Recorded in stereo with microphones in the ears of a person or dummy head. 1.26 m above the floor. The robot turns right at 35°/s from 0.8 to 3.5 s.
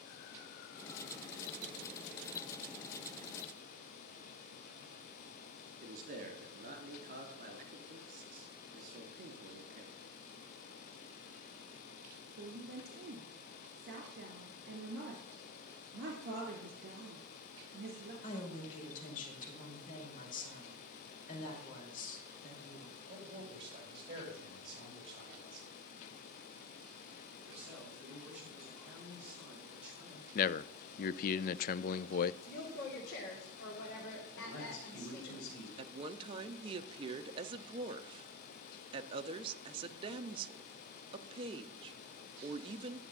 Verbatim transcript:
It was there, monotony caused by lack of emphasis, is so painfully apparent. So he went in, sat down, and remarked, "My father is gone." And his look. I only paid attention to one thing, my son, and that was that you. What was that? It was everything that son which I was. Yourself, in which was a crowning sign of a triumph. Never, you repeated in a trembling voice. You'll throw your chairs, or whatever, at that instant. At one time he appeared as a dwarf, at others as a damsel, a page, or even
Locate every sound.
5.8 s a man speaking: 55° right (ahead or behind), 3 m
12.4 s a woman speaking: 60° right (ahead or behind), 3 m
18.2 s a woman speaking: 45° left (ahead or behind), 5 m
23.1 s a man speaking: 35° right (ahead or behind), 7 m
27.4 s a man speaking: 10° right (ahead or behind), 8.5 m
30.4 s a man speaking: 45° left (ahead or behind), 0.5 m
32.4 s a woman speaking: 60° left (ahead or behind), 3 m
34.4 s a man speaking: 70° left (ahead or behind), 4 m
35.8 s a woman speaking: 35° right (ahead or behind), 0.9 m